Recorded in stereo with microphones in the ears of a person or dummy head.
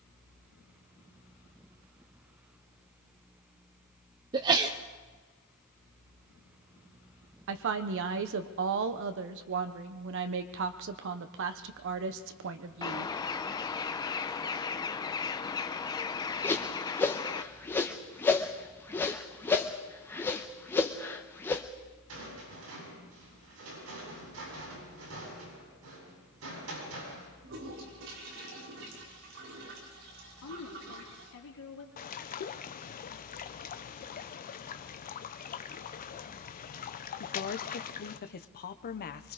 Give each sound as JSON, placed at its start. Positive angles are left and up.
{"t": 4.3, "sound": "a sneeze", "side_deg": -30, "distance_m": 0.7}
{"t": 7.5, "sound": "a woman speaking", "side_deg": -65, "distance_m": 0.9}
{"t": 12.8, "sound": "a bird", "side_deg": 20, "distance_m": 0.6}
{"t": 16.4, "sound": "a whoosh", "side_deg": 10, "distance_m": 0.7}
{"t": 22.1, "sound": "a rattle", "side_deg": -80, "distance_m": 8.0}
{"t": 27.4, "sound": "a toilet flushing", "side_deg": -65, "distance_m": 4.5}
{"t": 30.4, "sound": "a woman speaking", "side_deg": 65, "distance_m": 3.0}
{"t": 32.0, "sound": "a bird", "side_deg": 40, "distance_m": 0.7}
{"t": 37.2, "sound": "a woman speaking", "side_deg": 45, "distance_m": 0.9}